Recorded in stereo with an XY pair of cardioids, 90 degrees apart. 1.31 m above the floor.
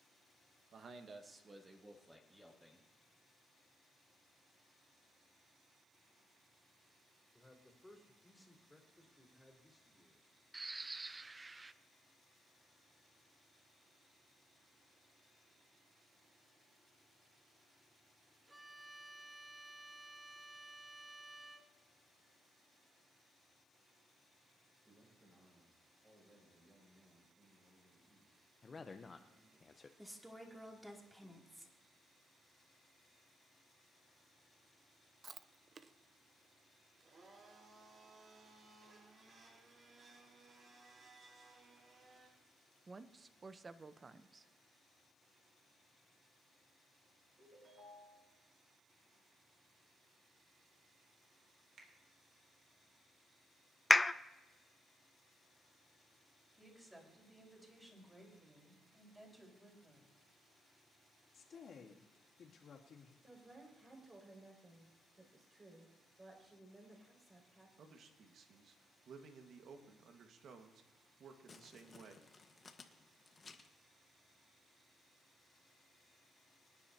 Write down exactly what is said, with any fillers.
Behind us was a wolf-like yelping. We'll have the first decent breakfast we've had this year. I'd rather not answer. The story girl does penance. Once or several times? He accepted the invitation gratefully and entered with her. Stay, interrupting. Glen had told her nothing that was true, but she remembered how South Africa. Other species, living in the open under stones, work in the same way.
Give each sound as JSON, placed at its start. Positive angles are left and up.
{"t": 0.7, "sound": "a man speaking", "azimuth_deg": -65, "distance_m": 1.2}
{"t": 7.3, "sound": "a man speaking", "azimuth_deg": 5, "distance_m": 4.0}
{"t": 10.5, "sound": "a bird", "azimuth_deg": -25, "distance_m": 0.6}
{"t": 18.5, "sound": "a violin", "azimuth_deg": -15, "distance_m": 1.7}
{"t": 24.8, "sound": "a man speaking", "azimuth_deg": -25, "distance_m": 5.5}
{"t": 28.6, "sound": "a man speaking", "azimuth_deg": 30, "distance_m": 0.8}
{"t": 30.0, "sound": "a woman speaking", "azimuth_deg": -5, "distance_m": 3.0}
{"t": 35.2, "sound": "chewing", "azimuth_deg": -45, "distance_m": 0.7}
{"t": 37.0, "sound": "a blender", "azimuth_deg": -50, "distance_m": 4.5}
{"t": 42.9, "sound": "a woman speaking", "azimuth_deg": -30, "distance_m": 0.9}
{"t": 47.4, "sound": "a ringtone", "azimuth_deg": -50, "distance_m": 5.0}
{"t": 51.8, "sound": "a finger snap", "azimuth_deg": -65, "distance_m": 3.5}
{"t": 53.9, "sound": "a clap", "azimuth_deg": 20, "distance_m": 0.5}
{"t": 56.6, "sound": "a woman speaking", "azimuth_deg": -10, "distance_m": 5.0}
{"t": 61.3, "sound": "a woman speaking", "azimuth_deg": 60, "distance_m": 2.5}
{"t": 63.2, "sound": "a woman speaking", "azimuth_deg": -30, "distance_m": 5.5}
{"t": 67.8, "sound": "a man speaking", "azimuth_deg": -65, "distance_m": 1.7}
{"t": 71.5, "sound": "crumpling", "azimuth_deg": 40, "distance_m": 1.5}